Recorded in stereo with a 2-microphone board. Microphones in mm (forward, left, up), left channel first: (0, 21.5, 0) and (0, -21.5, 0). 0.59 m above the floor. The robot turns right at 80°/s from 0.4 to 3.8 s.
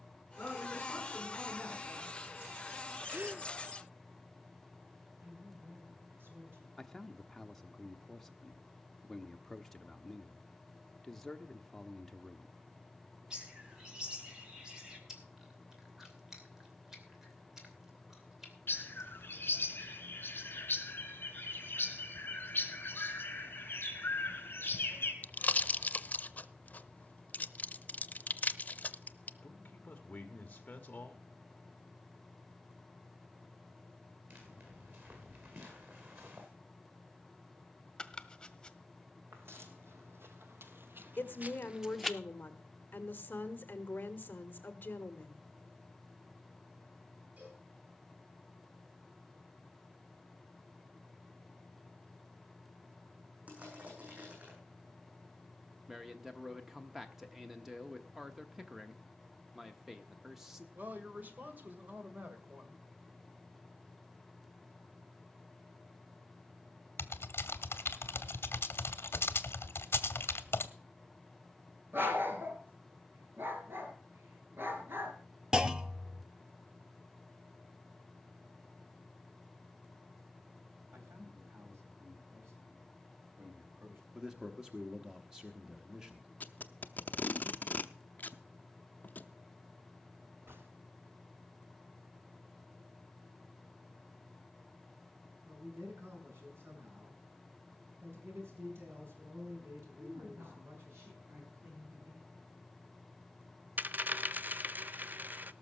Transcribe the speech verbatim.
I found the Palace of Green Porcelain, when we approached it about noon, deserted and falling into ruin. Waiting in suspense all. Its men were gentlemen, and the sons and grandsons of gentlemen. Marion Devereaux had come back to Annandale with Arthur Pickering. My faith in her... Well, your response was an automatic one. I found the Palace of Green Porcelain when we approached. For this purpose, we will adopt certain definitions. We did accomplish it somehow, and to give its details would only be to reproduce much of she cried clean beauty.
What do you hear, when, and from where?
0.4 s a woman speaking: 25° left, 6.5 m; by 2.1 s 165° left, 6.5 m
3.1 s a gasp: 55° right, 0.5 m; by 3.5 s 25° right, 0.5 m
5.2 s a woman speaking: 60° right (ahead or behind), 3.5 m
6.8 s a man speaking: 5° left (ahead or behind), 0.7 m
13.3 s a bird: 20° right (ahead or behind), 3 m
15.1 s chewing: 10° right (ahead or behind), 2.5 m
18.7 s a bird: 55° left (ahead or behind), 2.5 m
25.2 s a pop: 40° left (ahead or behind), 0.6 m
29.4 s a man speaking: 30° left (ahead or behind), 1.2 m
34.3 s footsteps: 55° right (ahead or behind), 5 m; by 36.5 s 50° right (ahead or behind), 4 m
38.0 s chopping: 15° left (ahead or behind), 0.7 m
39.3 s footsteps: 70° right (ahead or behind), 2 m; by 42.2 s 5° left (ahead or behind), 0.7 m
41.2 s a woman speaking: 45° left (ahead or behind), 1.3 m
47.4 s a cowbell: 50° right (ahead or behind), 7.5 m
53.5 s crushing: 40° right (ahead or behind), 8 m
55.9 s a man speaking: 5° right (ahead or behind), 0.9 m
60.8 s a woman speaking: 40° right (ahead or behind), 2 m
67.0 s typing on a keyboard: 65° left (ahead or behind), 0.9 m
71.9 s a dog barking: 55° right (ahead or behind), 2.5 m
75.5 s a clunk: 20° right (ahead or behind), 0.7 m
80.9 s a man speaking: 75° right (ahead or behind), 4.5 m
84.1 s a man speaking: 15° right (ahead or behind), 1.1 m
86.4 s tape being pulled: 40° left (ahead or behind), 0.6 m
90.5 s a gunshot: 65° right (ahead or behind), 1.8 m
95.5 s a man speaking: 70° right (ahead or behind), 5 m
100.0 s a woman speaking: 70° right (ahead or behind), 6 m
103.8 s a dropped coin: 40° right (ahead or behind), 0.5 m